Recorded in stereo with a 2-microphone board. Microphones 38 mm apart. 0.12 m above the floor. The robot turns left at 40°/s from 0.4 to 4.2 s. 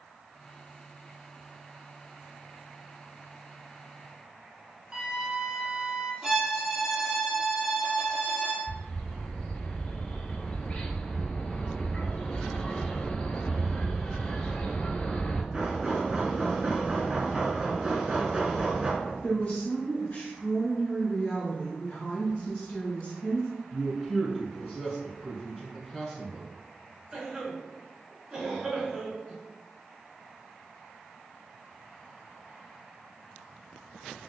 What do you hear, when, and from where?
4.9 s a flute: 25° right (ahead or behind), 0.7 m
6.2 s a violin: 30° right (ahead or behind), 1.9 m
8.7 s a bird: 30° left (ahead or behind), 0.6 m
15.5 s knocking: 15° right (ahead or behind), 1.0 m
19.0 s a woman speaking: 35° left (ahead or behind), 1.3 m
23.7 s a man speaking: centre (ahead or behind), 1.3 m
27.1 s a cough: 25° right (ahead or behind), 1.3 m